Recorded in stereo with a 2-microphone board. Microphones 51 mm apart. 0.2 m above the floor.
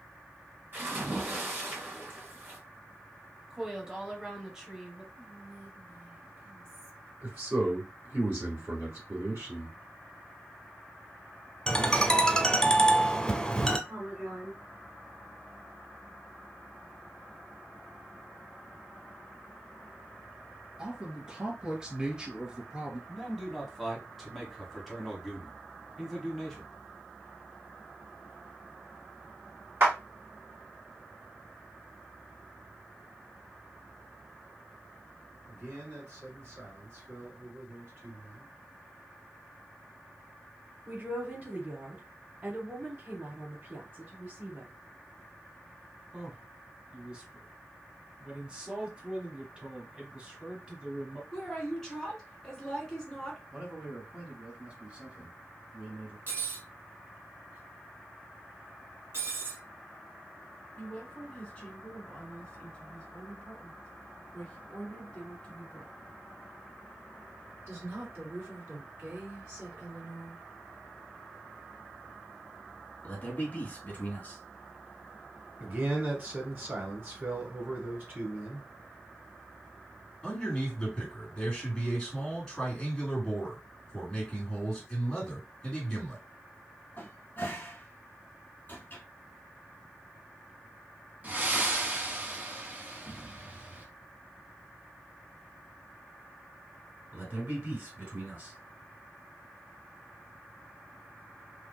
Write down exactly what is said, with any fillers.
Coiled all around the tree. If so, he was in for an explanation. Oh my god. Often the complex nature of the problem. Men do not fight to make a fraternal union. Neither do nations. Again, that sudden silence fell over those two men. We drove into the yard, and a woman came out on the piazza to receive us. Oh, you whispered. But in soul-thrilling your tone, it was heard to the remote. Where are you, Trot? As like as not. Whatever we were acquainted with must be something we never. He went from his chamber of honors into his own apartment, where he ordered dinner to be brought. Does not the river look gay? Said Eleanor. Let there be peace between us. Again, that sudden silence fell over those two men. Underneath the picker, there should be a small triangular borer for making holes in leather and a gimlet. Let there be peace between us.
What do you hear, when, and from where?
0.7 s a splash: 45° right (ahead or behind), 1.8 m
3.5 s a woman speaking: 10° right (ahead or behind), 1.1 m
5.2 s whispering: 45° right (ahead or behind), 2.5 m
7.2 s a man speaking: 50° right (ahead or behind), 2.5 m
11.7 s a ringtone: 15° left (ahead or behind), 0.5 m
13.9 s a woman speaking: 20° right (ahead or behind), 1.1 m
20.8 s a man speaking: 20° right (ahead or behind), 1.7 m
23.1 s a man speaking: 5° right (ahead or behind), 1.2 m
29.8 s a clap: 45° right (ahead or behind), 1.8 m
35.5 s a man speaking: 55° right (ahead or behind), 2.5 m
40.9 s a woman speaking: 45° right (ahead or behind), 1.3 m
46.1 s a man speaking: 20° right (ahead or behind), 1.0 m
51.3 s a woman speaking: 5° left (ahead or behind), 2 m
53.5 s a man speaking: 20° right (ahead or behind), 1.3 m
56.3 s cutlery clinking: 45° right (ahead or behind), 1.5 m
60.8 s a woman speaking: 20° left (ahead or behind), 1.8 m
67.7 s a woman speaking: 55° right (ahead or behind), 2 m
73.0 s a man speaking: 35° left (ahead or behind), 1.5 m
75.6 s a man speaking: 40° right (ahead or behind), 1.3 m
80.2 s a man speaking: 10° left (ahead or behind), 2.5 m
87.0 s a cupboard door: 40° left (ahead or behind), 1.1 m
91.2 s breathing: 35° right (ahead or behind), 0.8 m
97.1 s a man speaking: 50° right (ahead or behind), 2.5 m